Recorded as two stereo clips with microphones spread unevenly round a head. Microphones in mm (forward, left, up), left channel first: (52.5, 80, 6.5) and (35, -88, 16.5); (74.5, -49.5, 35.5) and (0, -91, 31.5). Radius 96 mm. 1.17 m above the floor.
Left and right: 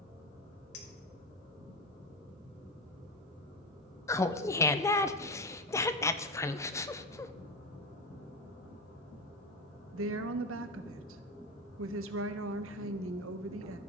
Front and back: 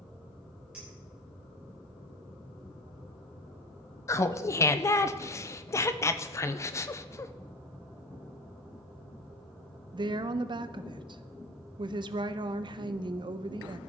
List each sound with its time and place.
0.7 s a clink: 125° left, 1.3 m
4.1 s laughter: 35° left, 0.5 m
9.9 s a woman speaking: 120° right, 0.6 m